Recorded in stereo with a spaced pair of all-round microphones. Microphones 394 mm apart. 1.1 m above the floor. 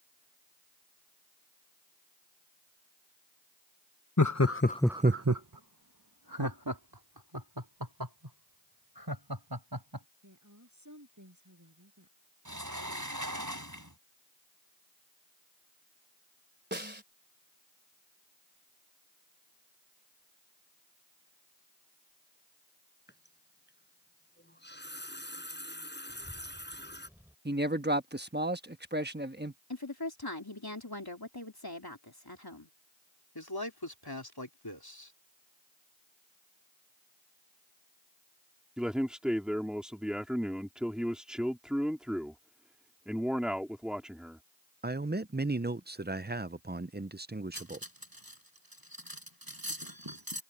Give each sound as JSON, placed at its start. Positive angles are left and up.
{"t": 4.2, "sound": "laughter", "side_deg": 55}
{"t": 10.2, "sound": "a woman speaking", "side_deg": -50}
{"t": 12.4, "sound": "a sliding door", "side_deg": -55}
{"t": 16.7, "sound": "a snare drum", "side_deg": -30}
{"t": 23.1, "sound": "a running tap", "side_deg": 30}
{"t": 26.1, "sound": "a child speaking", "side_deg": -5}
{"t": 27.4, "sound": "a man speaking", "side_deg": -25}
{"t": 29.7, "sound": "a woman speaking", "side_deg": 80}
{"t": 33.4, "sound": "a man speaking", "side_deg": 80}
{"t": 38.8, "sound": "a man speaking", "side_deg": 0}
{"t": 44.8, "sound": "a man speaking", "side_deg": -25}
{"t": 47.5, "sound": "cutlery clinking", "side_deg": -70}